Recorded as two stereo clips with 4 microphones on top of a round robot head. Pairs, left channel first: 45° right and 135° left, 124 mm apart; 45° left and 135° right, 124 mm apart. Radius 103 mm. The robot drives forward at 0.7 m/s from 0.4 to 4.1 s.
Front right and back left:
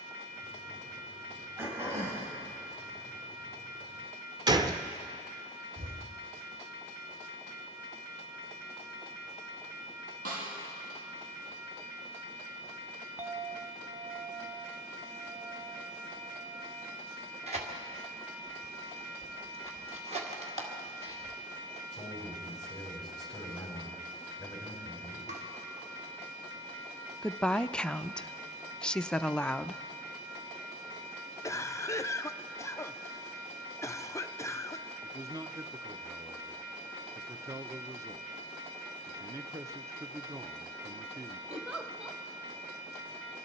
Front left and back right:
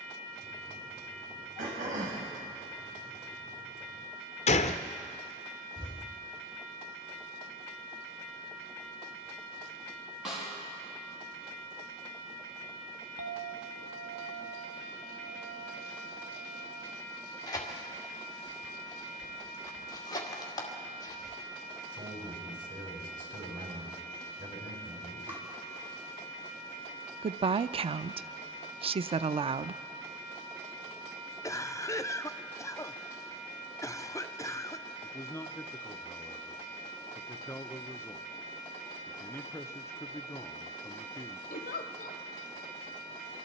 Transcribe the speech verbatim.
"Goodbye, Count," she said aloud. It was not difficult, however, to foretell the result, if any presage could be drawn from the feed.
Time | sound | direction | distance
1.6 | throat clearing | 155° right | 4 m
4.5 | a gunshot | 80° left | 0.9 m
5.8 | an explosion | 95° left | 1.0 m
10.2 | a snare drum | 140° left | 6 m
13.2 | a clink | 150° right | 1.1 m
17.5 | tearing paper | 105° left | 2 m
21.9 | a man speaking | 130° right | 5.5 m
25.3 | tapping | 150° left | 3 m
27.2 | a woman speaking | 125° right | 0.5 m
31.4 | a cough | straight ahead | 0.5 m
35.0 | a man speaking | 95° left | 0.6 m
41.5 | a giggle | 55° left | 0.8 m